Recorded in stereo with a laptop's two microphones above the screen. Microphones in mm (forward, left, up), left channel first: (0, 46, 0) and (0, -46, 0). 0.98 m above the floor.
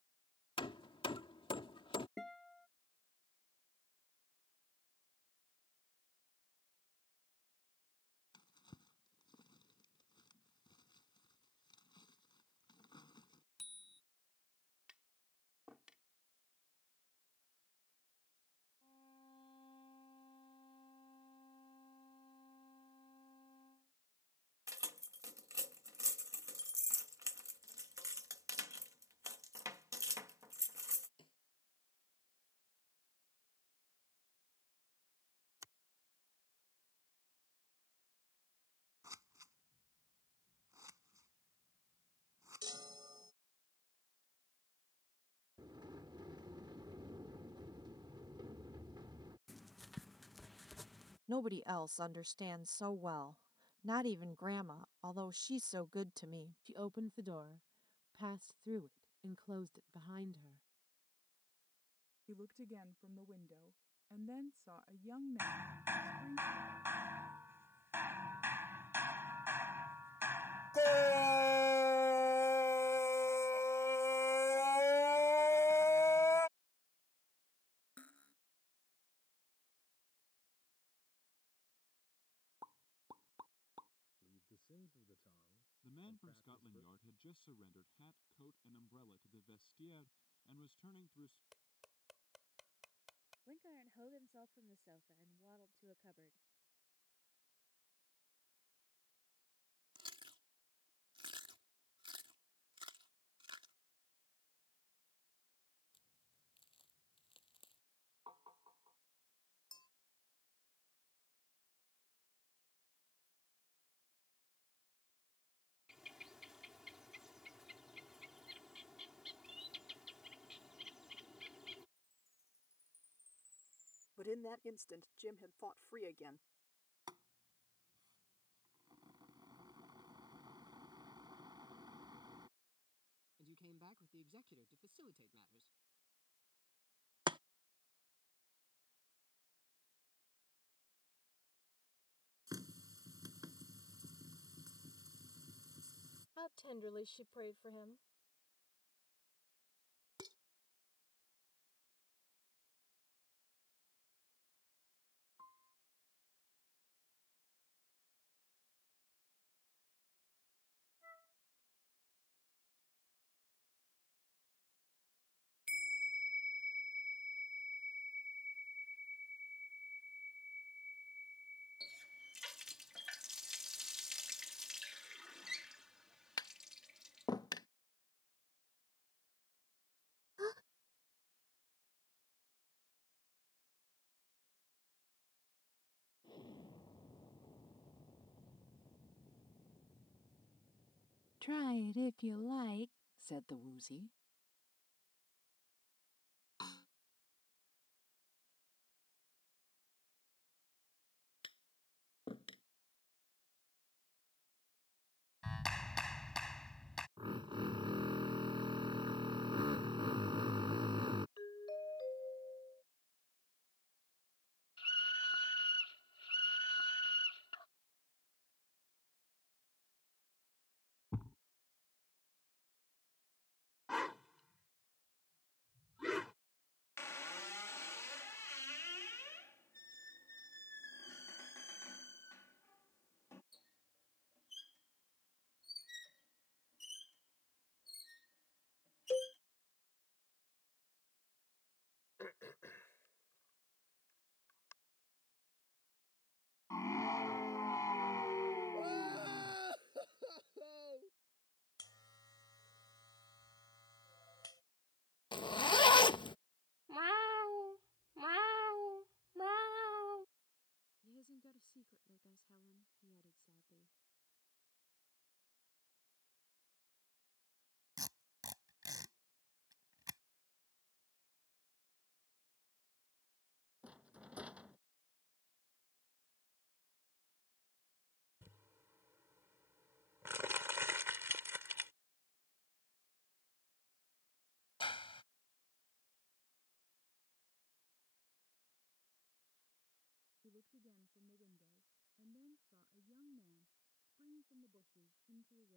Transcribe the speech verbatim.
Nobody else understands so well, not even Grandma, although she's so good to me. She opened the door, passed through it, and closed it behind her. He looked again from the window, and then saw a young man spring. Leave the sins of the tongue. The man from Scotland Yard had just surrendered hat, coat, and umbrella to the vestiaire and was turning through. Blenkiron hove himself from the sofa and waddled to a cupboard. But in that instant, Jim had fought free again. And you came back with the executor to facilitate matters. How tenderly she prayed for him. Try it if you like, said the woozy. He hasn't got a secret like us, Helen, he added sadly. He looked again from the window, and then saw a young man spring from the bushes into the road.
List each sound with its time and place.
0.6 s hammering: 75° left (ahead or behind)
2.2 s a guitar: 5° left (ahead or behind)
8.3 s a drawer: 60° left (ahead or behind)
13.6 s a bicycle bell: centre (ahead or behind)
14.9 s tapping: 10° right (ahead or behind)
18.8 s a violin: 75° left (ahead or behind)
24.7 s keys jangling: 35° right (ahead or behind)
31.2 s a snare drum: 70° left (ahead or behind)
35.6 s a finger snap: 35° right (ahead or behind)
39.0 s scissors: 40° right (ahead or behind)
42.6 s a chime: 55° right (ahead or behind)
45.6 s a sliding door: 55° right (ahead or behind)
49.5 s writing: centre (ahead or behind)
51.3 s a woman speaking: 50° right (ahead or behind)
56.6 s a woman speaking: 55° right (ahead or behind)
62.3 s a woman speaking: 35° right (ahead or behind)
65.4 s hammering: 25° right (ahead or behind)
70.7 s a shout: 30° left (ahead or behind)
78.0 s cutlery clinking: 15° left (ahead or behind)
82.6 s a pop: 55° right (ahead or behind)
84.2 s a man speaking: 65° left (ahead or behind)
85.8 s a man speaking: 80° left
91.5 s cutlery clinking: centre (ahead or behind)
93.5 s a woman speaking: 35° right (ahead or behind)
100.0 s chewing: 75° right (ahead or behind)
105.9 s a crack: 75° left (ahead or behind)
108.3 s tapping: 85° right
109.7 s a bell: 50° left (ahead or behind)
115.9 s a bird: 5° right (ahead or behind)
122.0 s a chime: 35° left (ahead or behind)
124.2 s a woman speaking: 30° left (ahead or behind)
127.1 s boiling: 50° right (ahead or behind)
133.4 s a man speaking: 80° right
137.3 s chopping: 65° right (ahead or behind)
142.5 s a running tap: 45° right (ahead or behind)
146.4 s a woman speaking: 70° left (ahead or behind)
150.2 s dishes clattering: 55° right (ahead or behind)
155.4 s a piano: 50° right (ahead or behind)
161.0 s a flute: 30° right (ahead or behind)
165.7 s a bell: 10° right (ahead or behind)
171.8 s a running tap: 5° right (ahead or behind)
176.4 s tapping: 50° left (ahead or behind)
180.4 s a gasp: 50° right (ahead or behind)
186.2 s an explosion: 55° left (ahead or behind)
191.4 s a woman speaking: 60° left (ahead or behind)
196.6 s a snare drum: 50° left (ahead or behind)
201.4 s tapping: 85° left
205.4 s a clap: 5° left (ahead or behind)
207.2 s a drill: 65° right (ahead or behind)
211.4 s a doorbell: 55° left (ahead or behind)
214.8 s a scream: 80° left
221.1 s a thud: 15° left (ahead or behind)
223.9 s a whoosh: 5° right (ahead or behind)
227.0 s a squeak: 30° left (ahead or behind)
233.5 s a squeak: 5° right (ahead or behind)
239.1 s a cowbell: 25° left (ahead or behind)
242.2 s throat clearing: 30° left (ahead or behind)
246.7 s a scream: 35° left (ahead or behind)
248.7 s crying: 60° right (ahead or behind)
251.8 s a buzzer: 50° left (ahead or behind)
255.3 s a zipper: 65° left (ahead or behind)
256.9 s a cat meowing: 55° right (ahead or behind)
261.0 s a woman speaking: 60° left (ahead or behind)
268.0 s tape being pulled: 45° right (ahead or behind)
273.8 s a rattle: 15° right (ahead or behind)
278.4 s crumpling: 30° right (ahead or behind)
284.8 s a clap: 85° left
290.4 s a woman speaking: 70° right (ahead or behind)